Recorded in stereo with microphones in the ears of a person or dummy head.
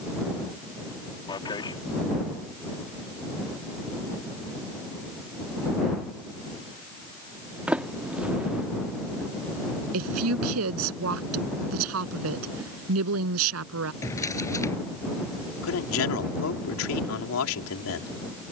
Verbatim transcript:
Location. A few kids walked the top of it, nibbling the chaparral. Couldn't General Pope retreat on Washington then?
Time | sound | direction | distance
1.3 | a man speaking | 25° left (ahead or behind) | ?
7.7 | a sliding door | 10° right (ahead or behind) | ?
9.9 | a woman speaking | 85° right | ?
14.0 | a drawer | 20° left (ahead or behind) | ?
15.6 | a man speaking | 80° left | ?